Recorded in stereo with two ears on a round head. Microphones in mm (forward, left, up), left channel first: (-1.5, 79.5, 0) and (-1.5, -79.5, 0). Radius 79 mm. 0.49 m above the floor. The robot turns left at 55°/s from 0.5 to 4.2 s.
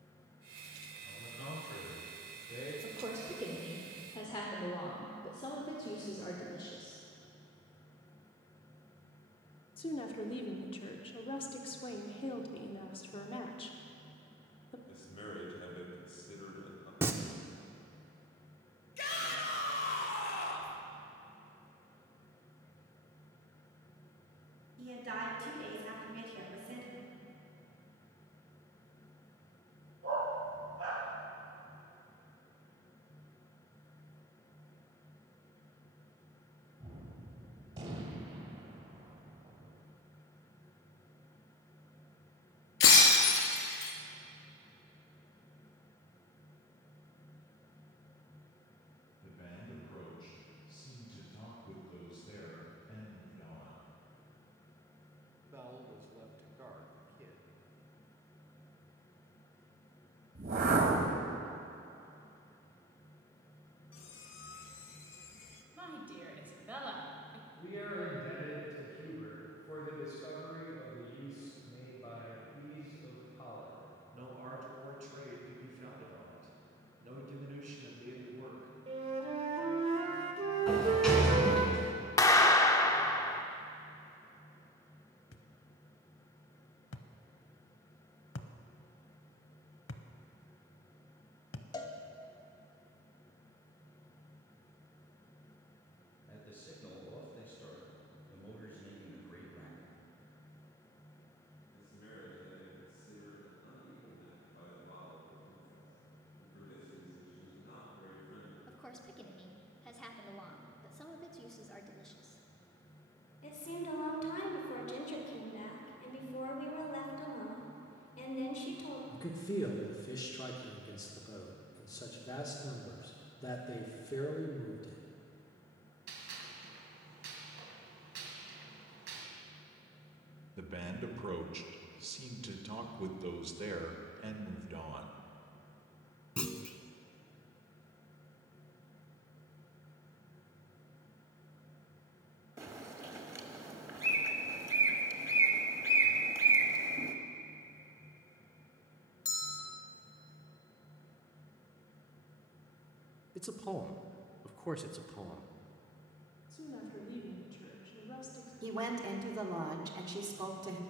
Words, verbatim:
On the contrary, they... Of course, picking has happened along, but some of its uses are delicious. Soon after leaving the church, a rustic swain hailed me and asked for a match. The this marriage had been considered an He had died two days after Matriarch was sent him. We are indebted to Hubert for the discovery of the use made by Ease of Power. No art or trade could be founded on it. No diminution of daily work. At the signal, off they started, the motors making a great racket. This marriage had been considered unequal by the father of the princess. For this reason, she was not very friendly. Of course, pickaninny has happened along, but some of its uses are delicious. It seemed a long time before Ginger came back, and before we were left alone. And then she told me. You could feel the fish striking against the boat in such vast numbers that they fairly moved it. The band approached, seemed to talk with those there, and moved on. It's a poem. Of course it's a poem. Soon after leaving the church, a rustic... He went into the lodge, and she spoke to him.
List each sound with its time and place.
1.0 s a man speaking: 105° left, 5.5 m; by 2.7 s 10° left, 5.5 m
2.8 s a woman speaking: 140° right, 1.2 m; by 7.0 s 145° left, 1.2 m
9.8 s a woman speaking: 30° left (ahead or behind), 0.8 m
14.9 s a man speaking: 30° left (ahead or behind), 2.5 m
17.0 s singing: 15° right (ahead or behind), 0.7 m
19.0 s a shout: 60° left (ahead or behind), 2 m
24.8 s a woman speaking: 55° right (ahead or behind), 3.5 m
30.0 s a dog barking: 80° right, 4.5 m
36.8 s a gunshot: 35° right (ahead or behind), 2.5 m
42.8 s breaking glass: 80° left, 2.0 m
49.2 s a man speaking: 30° left (ahead or behind), 2.5 m
55.5 s a man speaking: 15° right (ahead or behind), 1.4 m
60.4 s a whoosh: 55° right (ahead or behind), 1.8 m
63.9 s a squeak: 85° left, 1.2 m
65.7 s a woman speaking: 10° right (ahead or behind), 2 m
67.5 s a man speaking: 20° left (ahead or behind), 3 m
74.1 s a man speaking: 45° right (ahead or behind), 4.5 m
78.9 s a flute: 35° right (ahead or behind), 1.3 m
80.7 s a sliding door: 5° left (ahead or behind), 2.5 m
82.2 s a clap: 20° left (ahead or behind), 0.6 m
85.3 s a thud: 80° left, 0.7 m
91.7 s a cowbell: 25° left (ahead or behind), 1.0 m
96.3 s a man speaking: 10° left (ahead or behind), 2.5 m
101.7 s a man speaking: 55° left (ahead or behind), 3 m
108.7 s a woman speaking: 5° left (ahead or behind), 1.1 m
113.4 s a woman speaking: 45° left (ahead or behind), 1.9 m
119.1 s a man speaking: 20° left (ahead or behind), 1.1 m
126.1 s a gunshot: 75° right (ahead or behind), 2.5 m
130.6 s a man speaking: 35° right (ahead or behind), 1.2 m
136.4 s a clunk: 10° left (ahead or behind), 0.7 m
142.6 s a bird: 20° right (ahead or behind), 1.0 m
149.2 s a bell: 20° left (ahead or behind), 1.4 m
153.3 s a man speaking: centre (ahead or behind), 0.7 m
156.5 s a woman speaking: 25° left (ahead or behind), 1.5 m
158.6 s a woman speaking: 25° right (ahead or behind), 1.1 m